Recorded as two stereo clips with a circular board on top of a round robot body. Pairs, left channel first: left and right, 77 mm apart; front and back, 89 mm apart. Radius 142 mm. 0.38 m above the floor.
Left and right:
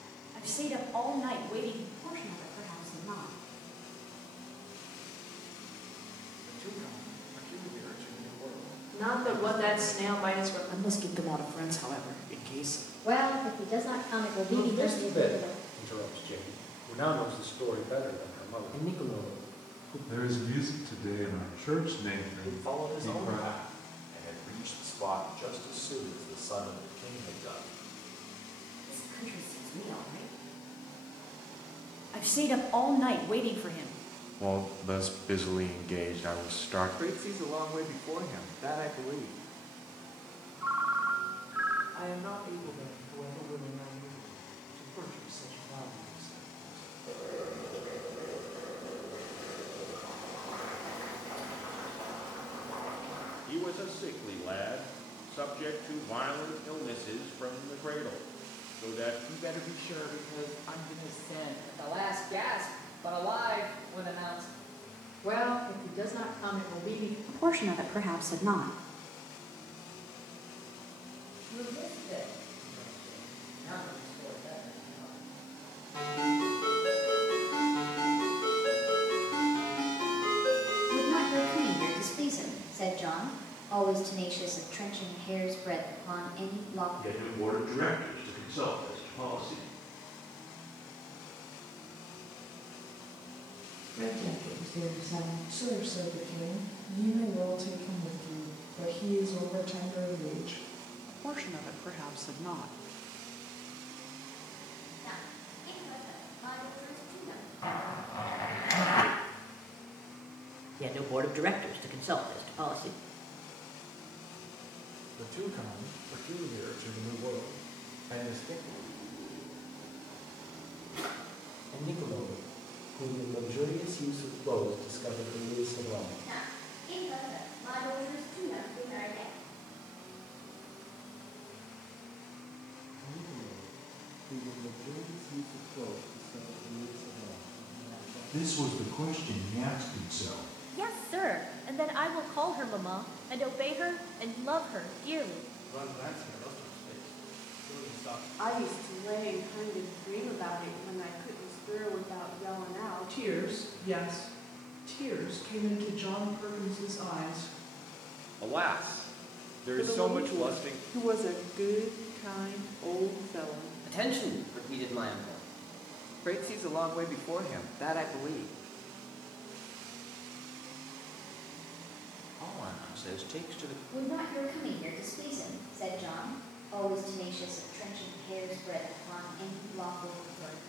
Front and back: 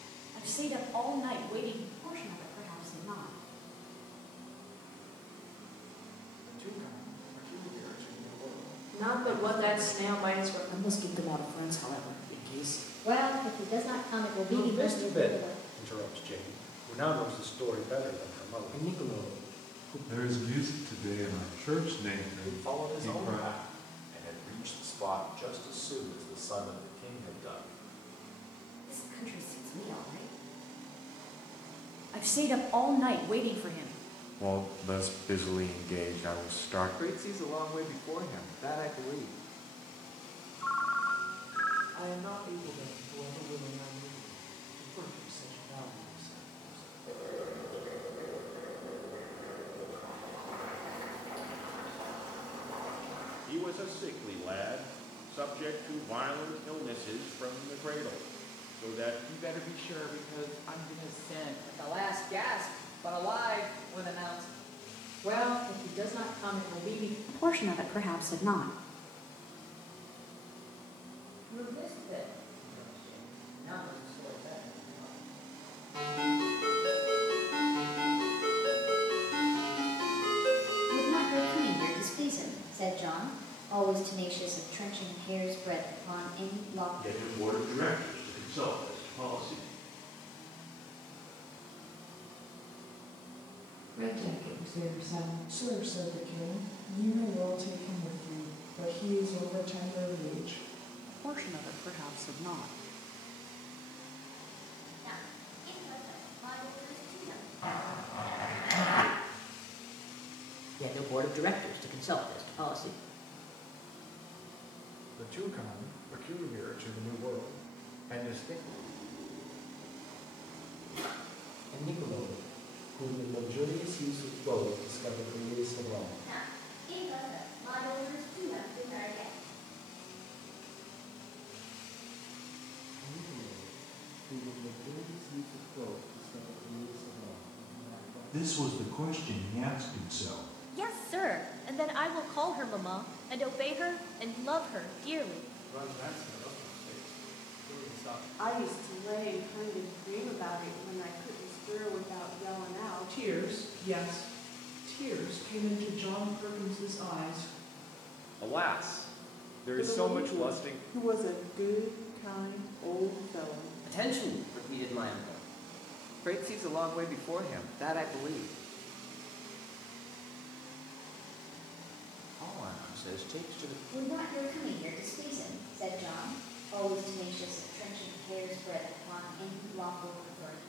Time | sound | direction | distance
0.3 | a woman speaking | 170° right | 1.9 m
1.9 | a woman speaking | 125° left | 3.5 m
6.5 | a man speaking | 165° right | 1.8 m
8.9 | a woman speaking | 170° left | 2 m
10.7 | a woman speaking | 10° left | 1.4 m
13.0 | a woman speaking | 165° left | 3 m
14.5 | a man speaking | 90° left | 1.9 m
18.7 | a man speaking | 50° left | 1.4 m
20.1 | a man speaking | 110° left | 2.5 m
22.4 | a man speaking | 130° left | 2.5 m
28.9 | a woman speaking | 120° left | 3.5 m
32.1 | a woman speaking | 140° left | 1.0 m
34.4 | a man speaking | 25° left | 0.8 m
37.0 | a woman speaking | 40° right | 1.1 m
40.6 | a ringtone | 60° right | 0.6 m
41.9 | a woman speaking | 165° right | 2 m
47.0 | boiling | 145° left | 3.5 m
53.5 | a man speaking | 135° left | 0.9 m
59.3 | a woman speaking | 70° left | 1.1 m
61.7 | a woman speaking | 125° right | 1.3 m
65.2 | a woman speaking | 130° left | 2 m
67.3 | a woman speaking | 55° right | 1.2 m
71.5 | a man speaking | 165° left | 2.5 m
75.9 | a ringtone | 140° left | 3 m
80.9 | a woman speaking | 170° left | 3 m
87.0 | a man speaking | 135° left | 3 m
94.0 | a woman speaking | straight behind | 3 m
95.5 | a woman speaking | 165° left | 3.5 m
101.1 | a woman speaking | 165° right | 0.9 m
105.0 | a woman speaking | 140° left | 3.5 m
107.6 | a zipper | 45° left | 0.7 m
110.8 | a man speaking | 35° right | 1.1 m
115.2 | a man speaking | 110° right | 1.9 m
118.7 | a drawer | 170° right | 2.5 m
121.7 | a man speaking | 160° left | 3 m
126.2 | a woman speaking | 170° left | 3 m
133.0 | a man speaking | 150° left | 2 m
138.3 | a man speaking | 140° left | 2 m
140.7 | a woman speaking | 80° right | 0.8 m
145.7 | a man speaking | 135° left | 3 m
148.4 | a woman speaking | 50° left | 1.8 m
153.1 | a woman speaking | 170° left | 3 m
158.4 | a man speaking | 40° right | 0.9 m
159.8 | a woman speaking | 5° right | 1.1 m
163.9 | a man speaking | 30° left | 1.6 m
166.2 | a woman speaking | 130° left | 0.9 m
172.4 | a man speaking | 165° right | 1.2 m
173.9 | a woman speaking | 170° left | 1.9 m